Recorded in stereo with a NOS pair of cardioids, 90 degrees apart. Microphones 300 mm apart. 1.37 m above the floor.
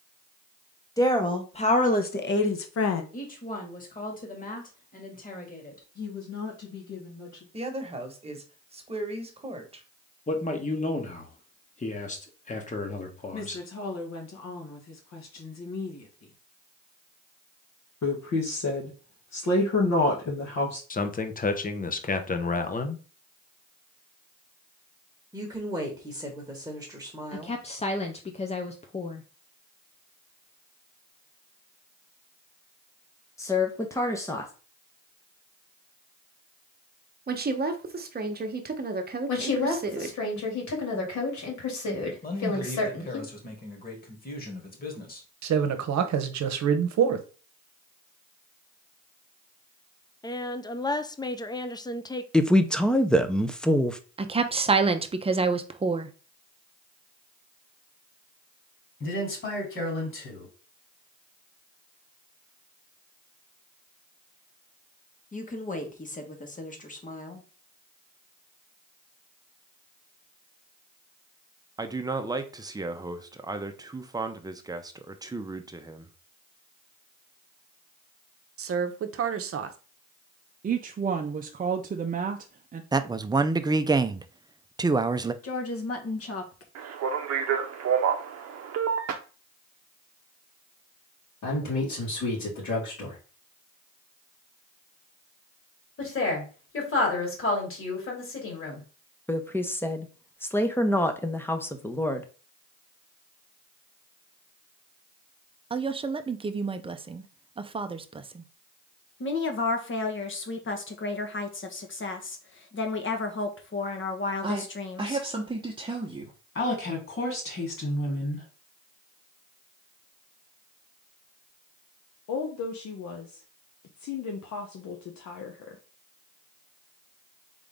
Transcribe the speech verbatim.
Daryl, powerless to aid his friend. Each one was called to the mat and interrogated. He was not to be given much. The other house is Squeery's Court. What might you know now? He asked after another pause. Mister Toller went on with his questions immediately. For the priest said, slay her not in the house. Something touching this Captain Ratlin? You can wait, he said with a sinister smile. I kept silent because I was poor. Served with tartar sauce. When she left with the stranger, he took another coach. When she left with the stranger, he took another coach and pursued, London feeling certain. Paris he... was making a great confusion of its business. Seven o'clock has just ridden forth. And unless Major Anderson takes... If we tie them for... I kept silent because I was poor. And it inspired Carolyn too. You can wait, he said with a sinister smile. I do not like to see a host either too fond of his guest or too rude to him. Served with tartar sauce. Each one was called to the mat and... That was one degree gained. Two hours later. George's mutton chop. Squadron leader, form up. I'm to meet some Swedes at the drugstore. But there, your father is calling to you from the sitting room. For the priest said, slay her not in the house of the Lord. Alyosha, let me give you my blessing, a father's blessing. Many of our failures sweep us to greater heights of success than we ever hoped for in our wildest I, dreams. I have something to tell you. Alec had a coarse taste in women. Old though she was, it seemed impossible to tire her.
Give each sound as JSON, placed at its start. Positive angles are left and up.
{"t": 1.0, "sound": "a woman speaking", "azimuth_deg": 10, "distance_m": 1.6}
{"t": 3.1, "sound": "a woman speaking", "azimuth_deg": 25, "distance_m": 2.0}
{"t": 6.0, "sound": "a woman speaking", "azimuth_deg": 45, "distance_m": 1.9}
{"t": 7.5, "sound": "a woman speaking", "azimuth_deg": -20, "distance_m": 1.5}
{"t": 10.3, "sound": "a man speaking", "azimuth_deg": 25, "distance_m": 1.5}
{"t": 13.3, "sound": "a woman speaking", "azimuth_deg": 60, "distance_m": 2.0}
{"t": 18.0, "sound": "a woman speaking", "azimuth_deg": 60, "distance_m": 1.8}
{"t": 20.9, "sound": "a man speaking", "azimuth_deg": 30, "distance_m": 0.9}
{"t": 25.3, "sound": "a woman speaking", "azimuth_deg": -10, "distance_m": 1.4}
{"t": 27.3, "sound": "a woman speaking", "azimuth_deg": 20, "distance_m": 0.6}
{"t": 33.4, "sound": "a woman speaking", "azimuth_deg": 10, "distance_m": 0.9}
{"t": 37.3, "sound": "a woman speaking", "azimuth_deg": -30, "distance_m": 1.2}
{"t": 39.3, "sound": "a woman speaking", "azimuth_deg": 70, "distance_m": 2.5}
{"t": 42.2, "sound": "a man speaking", "azimuth_deg": 30, "distance_m": 2.0}
{"t": 45.4, "sound": "a man speaking", "azimuth_deg": -65, "distance_m": 1.0}
{"t": 50.2, "sound": "a woman speaking", "azimuth_deg": 15, "distance_m": 0.6}
{"t": 52.3, "sound": "a man speaking", "azimuth_deg": 5, "distance_m": 0.6}
{"t": 54.2, "sound": "a woman speaking", "azimuth_deg": -20, "distance_m": 0.7}
{"t": 59.0, "sound": "a man speaking", "azimuth_deg": 40, "distance_m": 3.0}
{"t": 65.3, "sound": "a woman speaking", "azimuth_deg": 25, "distance_m": 1.4}
{"t": 71.8, "sound": "a man speaking", "azimuth_deg": -10, "distance_m": 0.8}
{"t": 78.6, "sound": "a woman speaking", "azimuth_deg": -50, "distance_m": 0.8}
{"t": 80.6, "sound": "a woman speaking", "azimuth_deg": -30, "distance_m": 0.5}
{"t": 82.9, "sound": "a man speaking", "azimuth_deg": -15, "distance_m": 0.5}
{"t": 85.4, "sound": "a woman speaking", "azimuth_deg": 50, "distance_m": 1.6}
{"t": 86.8, "sound": "a man speaking", "azimuth_deg": -55, "distance_m": 0.7}
{"t": 91.4, "sound": "a man speaking", "azimuth_deg": 65, "distance_m": 2.5}
{"t": 96.0, "sound": "a woman speaking", "azimuth_deg": 45, "distance_m": 2.5}
{"t": 99.3, "sound": "a woman speaking", "azimuth_deg": 5, "distance_m": 0.9}
{"t": 105.7, "sound": "a woman speaking", "azimuth_deg": -20, "distance_m": 0.5}
{"t": 109.2, "sound": "a woman speaking", "azimuth_deg": 40, "distance_m": 1.3}
{"t": 114.4, "sound": "a woman speaking", "azimuth_deg": -15, "distance_m": 1.1}
{"t": 116.5, "sound": "a woman speaking", "azimuth_deg": 40, "distance_m": 3.0}
{"t": 122.3, "sound": "a woman speaking", "azimuth_deg": 70, "distance_m": 0.9}